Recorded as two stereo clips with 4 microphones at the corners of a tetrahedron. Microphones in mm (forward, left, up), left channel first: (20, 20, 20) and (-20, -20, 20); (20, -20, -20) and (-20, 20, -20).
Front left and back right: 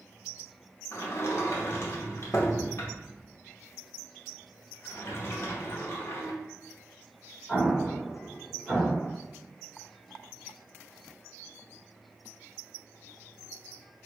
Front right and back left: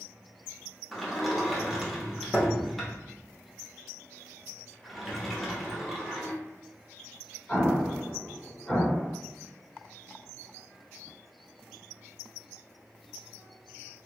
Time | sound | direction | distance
0.9 | a sliding door | 50° left | 0.8 m
7.5 | an explosion | straight ahead | 1.3 m